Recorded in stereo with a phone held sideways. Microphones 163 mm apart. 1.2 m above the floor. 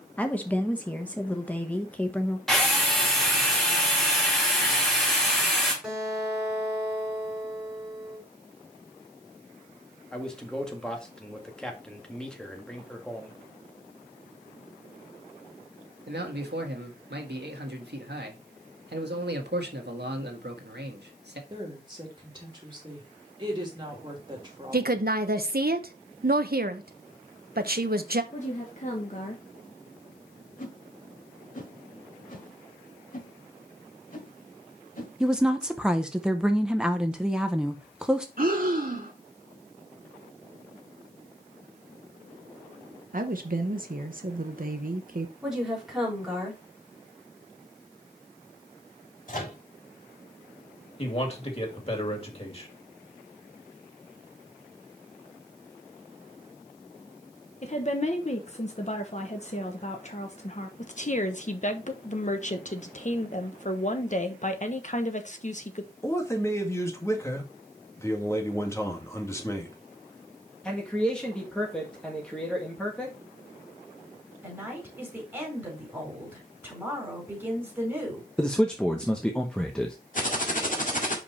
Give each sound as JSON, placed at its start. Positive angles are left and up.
{"t": 0.2, "sound": "a woman speaking", "side_deg": 10, "distance_m": 0.9}
{"t": 2.5, "sound": "a drill", "side_deg": 0, "distance_m": 2.5}
{"t": 5.8, "sound": "a guitar", "side_deg": -5, "distance_m": 4.0}
{"t": 10.1, "sound": "a man speaking", "side_deg": 5, "distance_m": 1.8}
{"t": 16.1, "sound": "a man speaking", "side_deg": -85, "distance_m": 1.6}
{"t": 21.5, "sound": "a woman speaking", "side_deg": -25, "distance_m": 2.5}
{"t": 24.7, "sound": "a woman speaking", "side_deg": -65, "distance_m": 0.8}
{"t": 28.3, "sound": "a woman speaking", "side_deg": 45, "distance_m": 1.5}
{"t": 30.6, "sound": "a whoosh", "side_deg": 55, "distance_m": 1.4}
{"t": 35.2, "sound": "a woman speaking", "side_deg": -5, "distance_m": 0.7}
{"t": 38.4, "sound": "breathing", "side_deg": -55, "distance_m": 1.1}
{"t": 43.1, "sound": "a woman speaking", "side_deg": -55, "distance_m": 0.7}
{"t": 45.4, "sound": "a woman speaking", "side_deg": -5, "distance_m": 4.0}
{"t": 49.3, "sound": "a microwave", "side_deg": 50, "distance_m": 4.0}
{"t": 51.0, "sound": "a man speaking", "side_deg": 35, "distance_m": 2.5}
{"t": 57.6, "sound": "a woman speaking", "side_deg": 45, "distance_m": 1.0}
{"t": 60.8, "sound": "a woman speaking", "side_deg": 45, "distance_m": 1.0}
{"t": 66.0, "sound": "a man speaking", "side_deg": 15, "distance_m": 1.8}
{"t": 70.7, "sound": "a man speaking", "side_deg": 5, "distance_m": 1.5}
{"t": 74.4, "sound": "a woman speaking", "side_deg": -10, "distance_m": 4.0}
{"t": 78.4, "sound": "a man speaking", "side_deg": 5, "distance_m": 0.8}
{"t": 80.2, "sound": "typing on a keyboard", "side_deg": 50, "distance_m": 1.8}